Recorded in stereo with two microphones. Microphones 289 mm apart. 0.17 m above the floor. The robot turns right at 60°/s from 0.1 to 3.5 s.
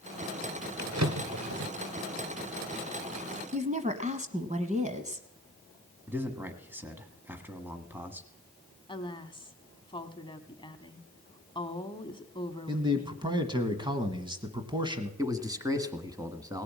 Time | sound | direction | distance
0.8 | a drawer | 55° right (ahead or behind) | 0.9 m
3.5 | a woman speaking | 25° right (ahead or behind) | 1.1 m
6.1 | a man speaking | 5° right (ahead or behind) | 1.4 m
8.9 | a woman speaking | 15° left (ahead or behind) | 1.1 m
12.7 | a man speaking | 15° right (ahead or behind) | 1.4 m
15.2 | a man speaking | 15° right (ahead or behind) | 1.2 m